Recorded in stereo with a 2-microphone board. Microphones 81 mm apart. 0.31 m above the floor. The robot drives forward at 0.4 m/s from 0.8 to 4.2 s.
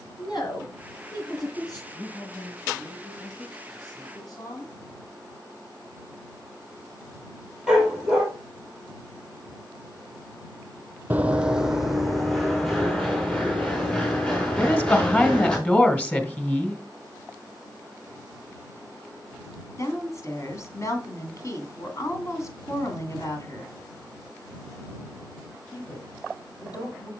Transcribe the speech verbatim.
No, it was a good song. It had very funny music, a good song. "What is behind that door?" said he. Downstairs, Malcolm and Keith were almost quarreling about her.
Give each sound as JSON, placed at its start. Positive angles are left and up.
{"t": 0.2, "sound": "a woman speaking", "side_deg": 60, "distance_m": 3.5}
{"t": 1.9, "sound": "a man speaking", "side_deg": 55, "distance_m": 2.0}
{"t": 7.7, "sound": "a dog barking", "side_deg": -10, "distance_m": 2.5}
{"t": 11.1, "sound": "running footsteps", "side_deg": -20, "distance_m": 0.6}
{"t": 14.6, "sound": "a woman speaking", "side_deg": 20, "distance_m": 1.8}
{"t": 19.8, "sound": "a woman speaking", "side_deg": 40, "distance_m": 2.5}
{"t": 25.7, "sound": "a woman speaking", "side_deg": 50, "distance_m": 2.0}